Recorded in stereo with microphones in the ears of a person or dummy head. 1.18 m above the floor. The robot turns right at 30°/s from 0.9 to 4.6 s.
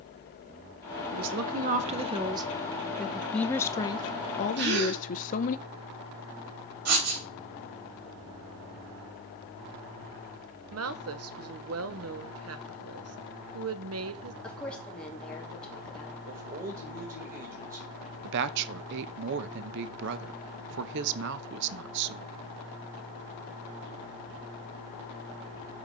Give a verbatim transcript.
He was looking off to the hills that had been her strength all the years through so many Malthus was a well-known capitalist who had made his... Of course the men there would talk about it. Of old losing agents. The bachelor ate more than Big Brother, for his mouth was not sore.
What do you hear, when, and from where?
1.1 s a woman speaking: 55° right, 0.7 m; by 5.6 s 50° left, 0.7 m
4.6 s a gasp: 55° right (ahead or behind), 1.2 m
6.8 s writing: 55° right (ahead or behind), 3 m
10.7 s a woman speaking: 70° right (ahead or behind), 0.6 m
14.4 s a woman speaking: 10° left (ahead or behind), 2 m
16.3 s a man speaking: 45° right (ahead or behind), 1.8 m
18.2 s a woman speaking: 60° right (ahead or behind), 0.6 m